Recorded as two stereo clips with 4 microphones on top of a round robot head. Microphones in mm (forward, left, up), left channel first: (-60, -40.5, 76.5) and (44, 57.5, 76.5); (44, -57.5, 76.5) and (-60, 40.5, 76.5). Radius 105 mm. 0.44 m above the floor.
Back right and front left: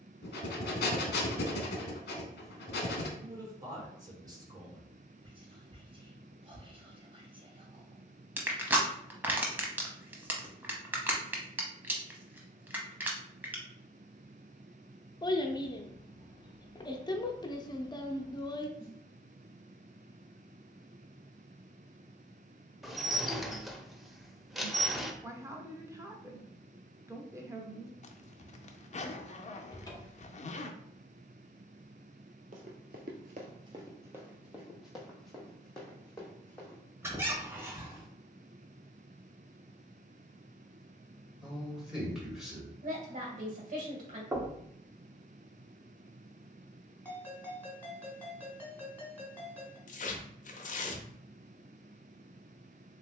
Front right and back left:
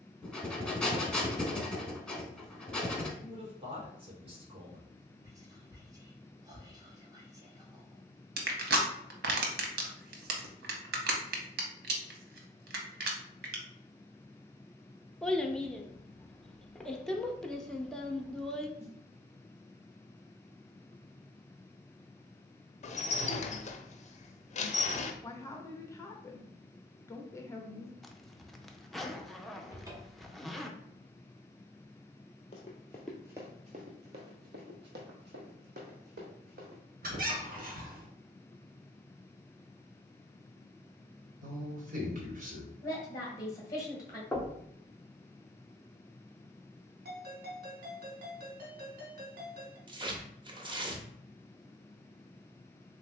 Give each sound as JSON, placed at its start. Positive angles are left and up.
{"t": 0.2, "sound": "breathing", "azimuth_deg": -130, "distance_m": 0.6}
{"t": 3.2, "sound": "a man speaking", "azimuth_deg": 100, "distance_m": 1.9}
{"t": 5.2, "sound": "whispering", "azimuth_deg": 80, "distance_m": 1.4}
{"t": 8.4, "sound": "crushing", "azimuth_deg": 120, "distance_m": 0.6}
{"t": 15.2, "sound": "a child speaking", "azimuth_deg": -125, "distance_m": 0.6}
{"t": 18.8, "sound": "a snare drum", "azimuth_deg": 60, "distance_m": 2.0}
{"t": 22.8, "sound": "dishes clattering", "azimuth_deg": -45, "distance_m": 0.5}
{"t": 25.2, "sound": "a woman speaking", "azimuth_deg": 0, "distance_m": 0.8}
{"t": 28.0, "sound": "a zipper", "azimuth_deg": -130, "distance_m": 0.5}
{"t": 29.7, "sound": "a cupboard door", "azimuth_deg": -175, "distance_m": 1.2}
{"t": 32.5, "sound": "running footsteps", "azimuth_deg": 10, "distance_m": 0.6}
{"t": 37.0, "sound": "a squeak", "azimuth_deg": 120, "distance_m": 1.1}
{"t": 41.4, "sound": "a man speaking", "azimuth_deg": 130, "distance_m": 1.8}
{"t": 42.8, "sound": "a woman speaking", "azimuth_deg": 20, "distance_m": 1.9}
{"t": 44.3, "sound": "knocking", "azimuth_deg": 35, "distance_m": 0.8}
{"t": 47.0, "sound": "a ringtone", "azimuth_deg": 145, "distance_m": 1.9}
{"t": 49.9, "sound": "tearing paper", "azimuth_deg": -165, "distance_m": 0.6}